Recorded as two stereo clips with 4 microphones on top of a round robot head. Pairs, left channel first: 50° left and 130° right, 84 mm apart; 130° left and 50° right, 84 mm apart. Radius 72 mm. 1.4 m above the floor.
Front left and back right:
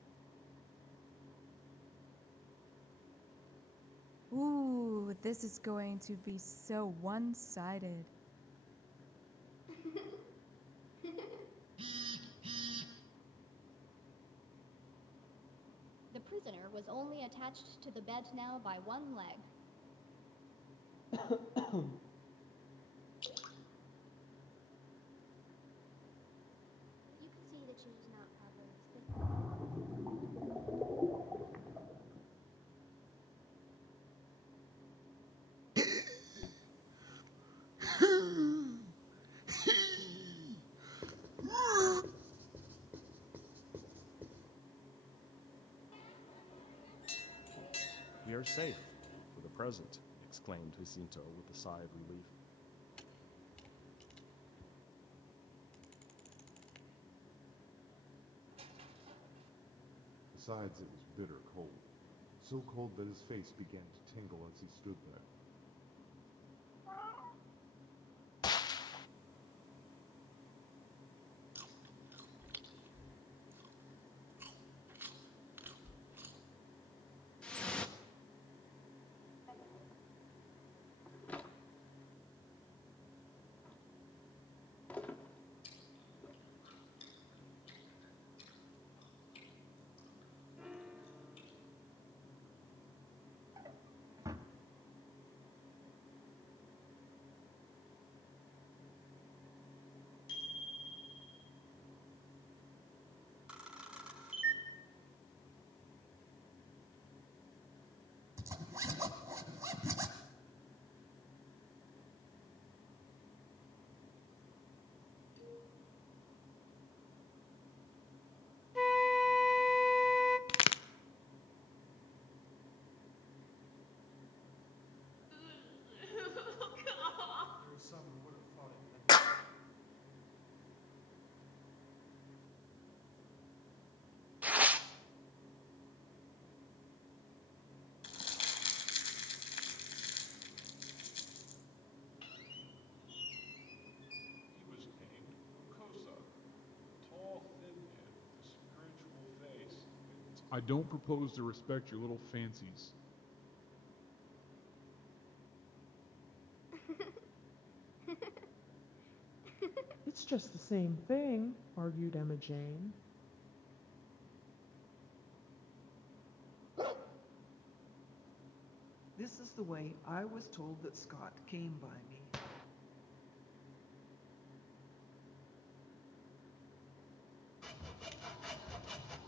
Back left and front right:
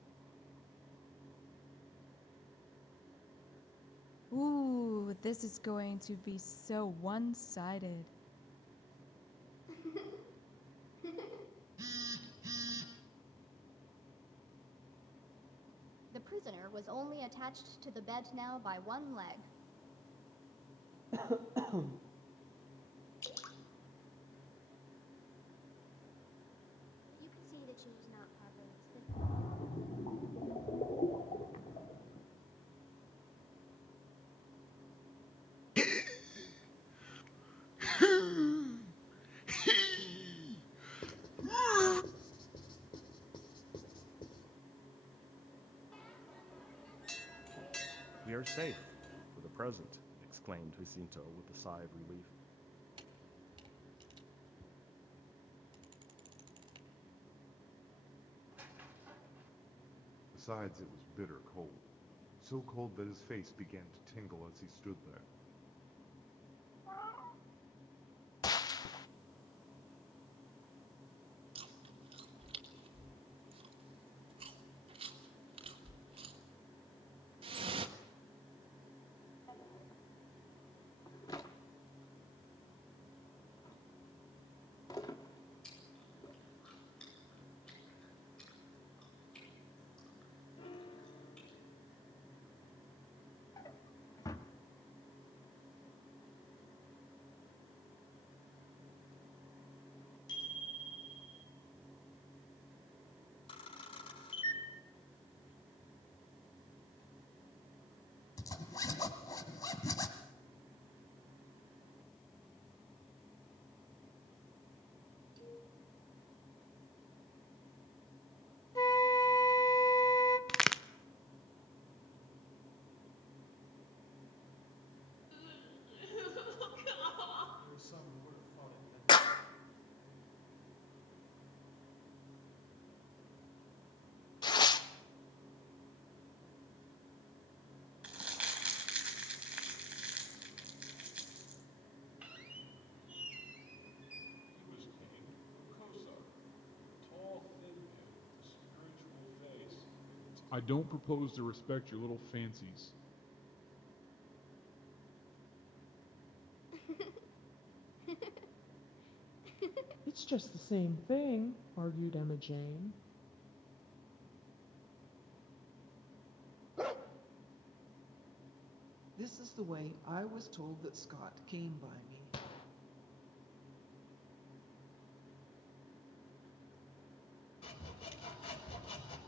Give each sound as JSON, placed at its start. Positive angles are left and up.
{"t": 4.3, "sound": "a woman speaking", "azimuth_deg": 175, "distance_m": 0.5}
{"t": 9.7, "sound": "a giggle", "azimuth_deg": 75, "distance_m": 4.5}
{"t": 11.8, "sound": "a phone buzzing", "azimuth_deg": -105, "distance_m": 1.9}
{"t": 16.1, "sound": "a woman speaking", "azimuth_deg": -100, "distance_m": 1.1}
{"t": 21.1, "sound": "a cough", "azimuth_deg": 10, "distance_m": 0.8}
{"t": 23.2, "sound": "dripping", "azimuth_deg": 70, "distance_m": 1.8}
{"t": 27.1, "sound": "a woman speaking", "azimuth_deg": -175, "distance_m": 2.5}
{"t": 29.1, "sound": "a splash", "azimuth_deg": 145, "distance_m": 3.0}
{"t": 35.8, "sound": "a gasp", "azimuth_deg": -155, "distance_m": 0.6}
{"t": 41.0, "sound": "writing", "azimuth_deg": 160, "distance_m": 3.0}
{"t": 45.9, "sound": "a bell", "azimuth_deg": 45, "distance_m": 1.0}
{"t": 48.2, "sound": "a man speaking", "azimuth_deg": 15, "distance_m": 0.5}
{"t": 53.0, "sound": "a camera shutter", "azimuth_deg": -25, "distance_m": 1.2}
{"t": 58.5, "sound": "a squeak", "azimuth_deg": -125, "distance_m": 2.5}
{"t": 60.3, "sound": "a man speaking", "azimuth_deg": -135, "distance_m": 1.1}
{"t": 66.9, "sound": "a cat meowing", "azimuth_deg": 95, "distance_m": 0.5}
{"t": 68.4, "sound": "a gunshot", "azimuth_deg": 90, "distance_m": 0.5}
{"t": 71.5, "sound": "chewing", "azimuth_deg": -60, "distance_m": 2.5}
{"t": 77.4, "sound": "dripping", "azimuth_deg": -25, "distance_m": 1.6}
{"t": 79.5, "sound": "a drawer", "azimuth_deg": 110, "distance_m": 0.9}
{"t": 85.6, "sound": "chewing", "azimuth_deg": 45, "distance_m": 9.0}
{"t": 90.6, "sound": "a piano", "azimuth_deg": 150, "distance_m": 1.2}
{"t": 93.6, "sound": "a drawer", "azimuth_deg": 180, "distance_m": 1.2}
{"t": 100.3, "sound": "a bicycle bell", "azimuth_deg": 90, "distance_m": 9.0}
{"t": 103.5, "sound": "a camera shutter", "azimuth_deg": 150, "distance_m": 4.0}
{"t": 108.4, "sound": "a zipper", "azimuth_deg": 180, "distance_m": 1.9}
{"t": 115.4, "sound": "a cowbell", "azimuth_deg": -15, "distance_m": 6.5}
{"t": 118.8, "sound": "a flute", "azimuth_deg": 150, "distance_m": 0.6}
{"t": 120.5, "sound": "a crack", "azimuth_deg": 45, "distance_m": 0.6}
{"t": 125.3, "sound": "crying", "azimuth_deg": 130, "distance_m": 4.0}
{"t": 127.6, "sound": "a man speaking", "azimuth_deg": 115, "distance_m": 6.5}
{"t": 129.1, "sound": "a clap", "azimuth_deg": 90, "distance_m": 1.0}
{"t": 134.4, "sound": "tearing paper", "azimuth_deg": 160, "distance_m": 1.2}
{"t": 138.0, "sound": "crumpling", "azimuth_deg": 25, "distance_m": 3.5}
{"t": 142.2, "sound": "a squeak", "azimuth_deg": 25, "distance_m": 1.6}
{"t": 144.5, "sound": "a man speaking", "azimuth_deg": 135, "distance_m": 7.0}
{"t": 150.5, "sound": "a man speaking", "azimuth_deg": 95, "distance_m": 0.6}
{"t": 156.7, "sound": "a giggle", "azimuth_deg": 120, "distance_m": 0.7}
{"t": 160.1, "sound": "a woman speaking", "azimuth_deg": 110, "distance_m": 0.7}
{"t": 166.8, "sound": "a dog barking", "azimuth_deg": -125, "distance_m": 1.0}
{"t": 169.2, "sound": "a woman speaking", "azimuth_deg": -15, "distance_m": 1.6}
{"t": 172.3, "sound": "a gunshot", "azimuth_deg": 145, "distance_m": 1.7}
{"t": 177.6, "sound": "sawing", "azimuth_deg": 135, "distance_m": 6.5}